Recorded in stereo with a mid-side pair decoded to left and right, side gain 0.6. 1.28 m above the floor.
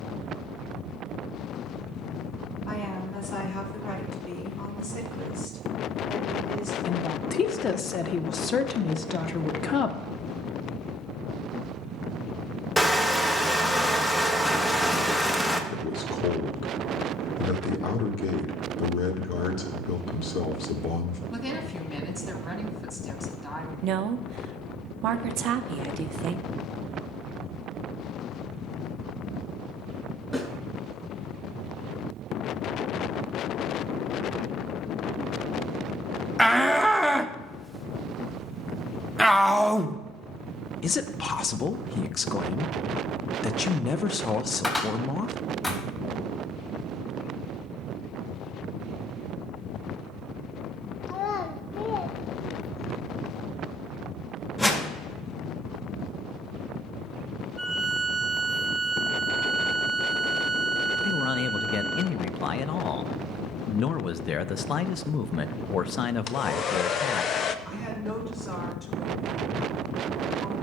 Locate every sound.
2.7 s a woman speaking: 45° left, 2.5 m; by 6.8 s 80° left, 4.5 m
6.8 s a woman speaking: 45° left, 1.0 m
12.8 s crushing: 5° left, 1.0 m
15.7 s a man speaking: 65° left, 1.4 m
21.3 s a woman speaking: 10° left, 4.5 m
23.8 s a woman speaking: 60° right, 0.7 m
30.3 s a snare drum: 5° left, 3.5 m
36.4 s a shout: straight ahead, 0.9 m
40.8 s a man speaking: 40° left, 0.7 m
44.6 s a cupboard door: 15° left, 4.5 m
51.1 s a child speaking: 45° left, 0.6 m
54.6 s a whoosh: 15° left, 4 m
57.6 s a violin: straight ahead, 2 m
61.0 s a man speaking: 50° left, 0.5 m
66.3 s a hair dryer: 45° left, 0.6 m
67.7 s a woman speaking: 20° left, 4.5 m